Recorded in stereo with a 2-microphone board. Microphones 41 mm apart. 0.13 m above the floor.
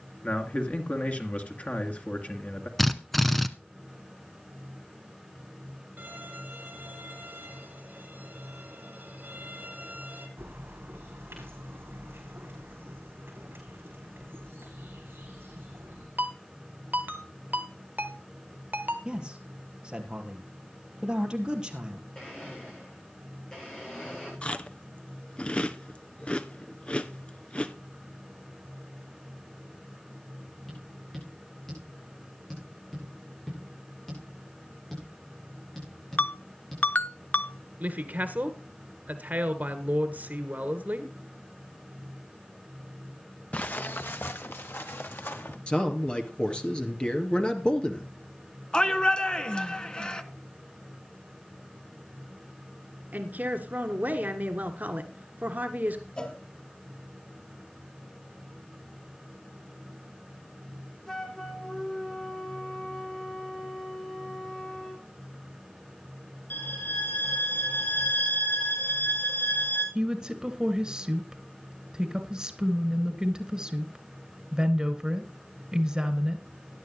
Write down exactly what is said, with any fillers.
Now, his inclination was to try his fortune in a bet. Yes, said Holly, for thou art a good child. Liffey Castle, a tale by Lord C. Wellesley. Some, like horses and deer, were not bold enough. Are you ready? And care thrown away, I may well call it, for Harvey is... He would sit before his soup, take up his spoon and look into the soup, bend over it, examine it,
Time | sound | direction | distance
0.2 | a man speaking | 40° left (ahead or behind) | 2 m
2.8 | a drill | 5° left (ahead or behind) | 0.8 m
6.0 | a violin | 45° right (ahead or behind) | 5 m
10.4 | a bird | 65° right (ahead or behind) | 6 m
16.2 | a ringtone | 55° right (ahead or behind) | 1.2 m
19.1 | a man speaking | 20° right (ahead or behind) | 3 m
22.1 | a blender | 25° left (ahead or behind) | 8 m
24.4 | chewing | 30° left (ahead or behind) | 0.9 m
30.7 | tapping | 5° left (ahead or behind) | 7.5 m
36.2 | a ringtone | 45° left (ahead or behind) | 0.8 m
37.8 | a woman speaking | 45° right (ahead or behind) | 1.6 m
43.5 | footsteps | 35° left (ahead or behind) | 0.6 m
45.7 | a man speaking | 25° left (ahead or behind) | 2 m
48.7 | a shout | 25° left (ahead or behind) | 1.1 m
53.1 | a woman speaking | 45° right (ahead or behind) | 1.5 m
56.2 | a cowbell | 20° left (ahead or behind) | 1.7 m
61.1 | a flute | 15° left (ahead or behind) | 1.6 m
66.5 | a violin | 55° left (ahead or behind) | 5 m
70.0 | a woman speaking | 20° right (ahead or behind) | 1.4 m